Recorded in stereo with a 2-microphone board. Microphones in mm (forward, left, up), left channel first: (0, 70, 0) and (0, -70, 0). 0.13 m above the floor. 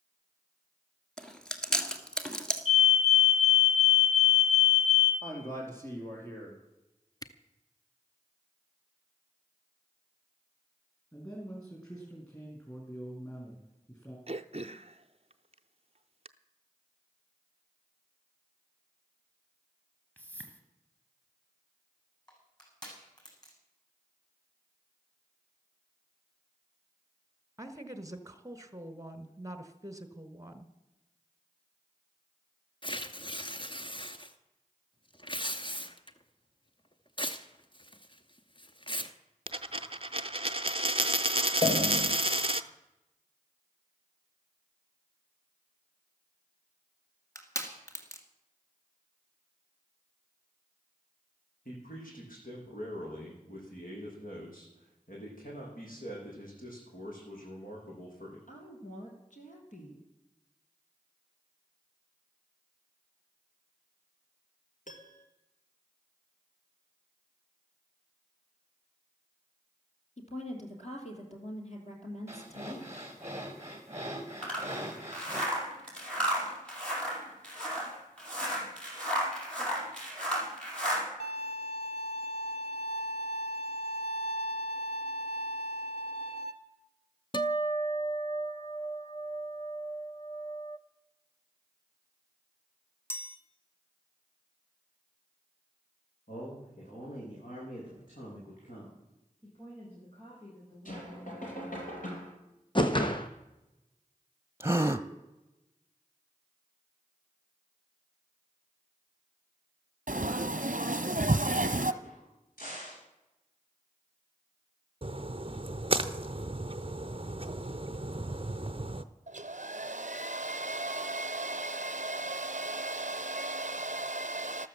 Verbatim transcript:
I'm glad to see you are here. And then when Sir Tristram came toward the old mallet, he felt... I think it is a cultural one, not a physical one. He preached extemporarily, with the aid of notes, and it cannot be said that his discourse was remarkable for... I want Jappy. He pointed to the coffee that the woman had recommended to me. Oh, if only the Army of the Potomac would come. He pointed to the coffee that the woman...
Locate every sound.
1.2 s chewing: 5° left (ahead or behind), 1.5 m
2.6 s a fire alarm: 50° left (ahead or behind), 4.5 m
5.2 s a man speaking: 15° left (ahead or behind), 4 m
7.2 s a camera shutter: 25° left (ahead or behind), 0.8 m
11.1 s a man speaking: 25° left (ahead or behind), 5 m
14.3 s throat clearing: 45° right (ahead or behind), 0.6 m
20.2 s a whoosh: 10° left (ahead or behind), 2 m
22.3 s crushing: 30° left (ahead or behind), 6.5 m
27.6 s a woman speaking: 25° right (ahead or behind), 1.2 m
32.8 s tearing paper: 35° left (ahead or behind), 0.9 m
39.5 s a dropped coin: 40° right (ahead or behind), 0.6 m
41.6 s a pop: 40° left (ahead or behind), 1.6 m
47.4 s crushing: 20° left (ahead or behind), 1.9 m
51.6 s a man speaking: 80° left, 6.5 m
58.5 s a woman speaking: 65° left (ahead or behind), 3.5 m
64.9 s a piano: 65° left (ahead or behind), 1.7 m
70.2 s a woman speaking: 50° left (ahead or behind), 3.5 m
72.3 s breathing: 20° right (ahead or behind), 3.5 m
74.4 s a zipper: 5° left (ahead or behind), 5 m
81.2 s a violin: 50° left (ahead or behind), 0.9 m
87.3 s a guitar: 35° left (ahead or behind), 0.6 m
93.1 s a chime: 15° left (ahead or behind), 1.2 m
96.3 s a man speaking: 80° left, 7.5 m
99.4 s a woman speaking: 40° left (ahead or behind), 8 m
100.8 s knocking: 70° left (ahead or behind), 3.5 m
102.8 s a whoosh: 35° left (ahead or behind), 1.3 m
104.6 s a gasp: 20° right (ahead or behind), 0.8 m
110.1 s frying: 70° right (ahead or behind), 0.8 m
112.0 s a crack: 80° left, 9.5 m
115.0 s a splash: 40° right (ahead or behind), 0.7 m
119.3 s a hair dryer: 60° right (ahead or behind), 0.7 m